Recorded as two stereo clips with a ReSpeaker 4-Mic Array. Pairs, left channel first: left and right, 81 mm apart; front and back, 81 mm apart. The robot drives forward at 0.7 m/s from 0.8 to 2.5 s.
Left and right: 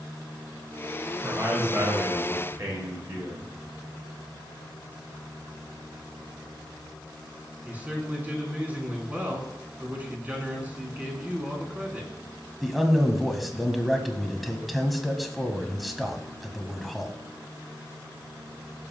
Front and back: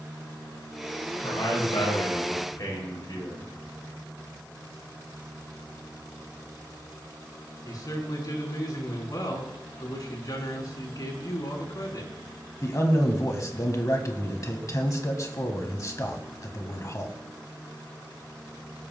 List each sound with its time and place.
1.2 s a man speaking: 35° right, 5.5 m; by 3.5 s 40° right, 5 m
7.7 s a man speaking: 25° right, 3 m
12.6 s a man speaking: straight ahead, 1.4 m